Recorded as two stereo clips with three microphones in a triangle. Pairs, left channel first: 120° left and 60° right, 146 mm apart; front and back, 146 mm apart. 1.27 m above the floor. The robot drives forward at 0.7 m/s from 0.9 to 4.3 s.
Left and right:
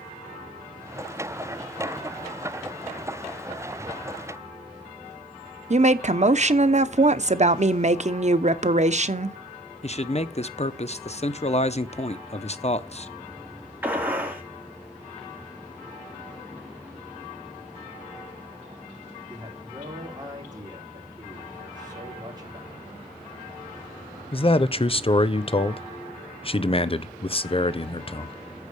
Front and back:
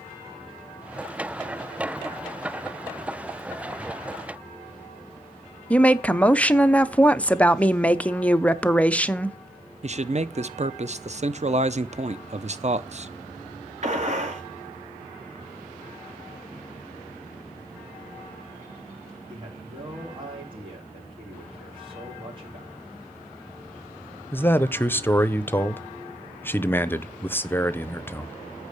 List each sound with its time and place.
5.7 s a woman speaking: 80° right, 0.6 m
9.8 s a man speaking: 150° left, 0.6 m
13.8 s a gunshot: 140° right, 2.5 m
19.3 s a man speaking: 125° right, 3 m
24.3 s a man speaking: 75° left, 0.5 m